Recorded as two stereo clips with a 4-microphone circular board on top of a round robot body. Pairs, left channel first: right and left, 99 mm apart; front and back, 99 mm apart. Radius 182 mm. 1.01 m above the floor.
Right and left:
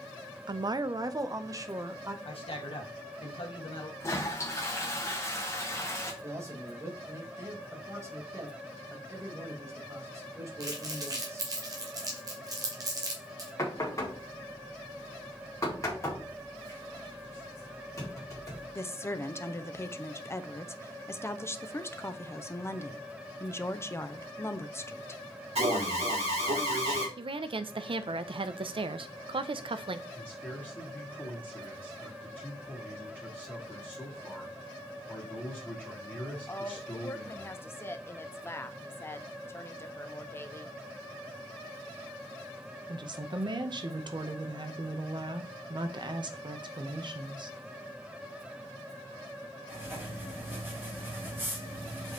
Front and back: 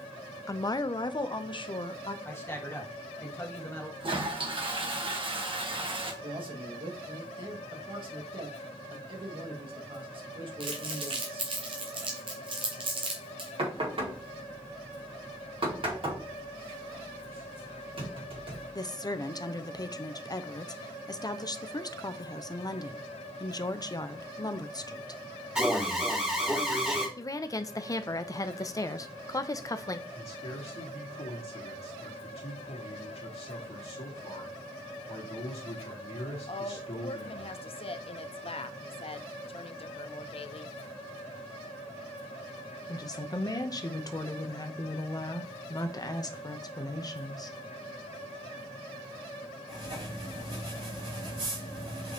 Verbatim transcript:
On my arrival on the shore, I, I staggered up and tugged at the metal. We also knew the width and approximate depth of every one of these deposits, which were enormous. This servant, under the patronage of Edwards, established the first coffee house in London, in George Yard, Lombard Street. He ran against the hamper at the head of the stairs, caught his cufflink. It scarcely be coincidence that the two ponies which have suffered so far are those which are nearest oh, to stolen. Oh, the workman has to sit in its lap, he said, turning to her more gaily. And just like a man, she retorted with a happy little laugh, not to ask for explanations.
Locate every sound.
0.5 s a woman speaking: 55° left, 0.5 m; by 2.1 s 30° left, 1.3 m
2.2 s a man speaking: 65° right, 2.0 m
4.0 s a toilet flushing: 150° right, 1.6 m
6.2 s a man speaking: 150° left, 2 m
10.6 s crumpling: 145° left, 1.0 m
13.6 s knocking: 150° right, 2.5 m
18.8 s a woman speaking: 35° right, 0.9 m
25.6 s an alarm: 100° left, 3 m
27.2 s a woman speaking: 55° left, 0.6 m
30.1 s a man speaking: 15° right, 2 m
36.5 s a woman speaking: 25° right, 0.7 m
42.9 s a woman speaking: 50° left, 1.0 m
49.7 s writing: 155° left, 4.5 m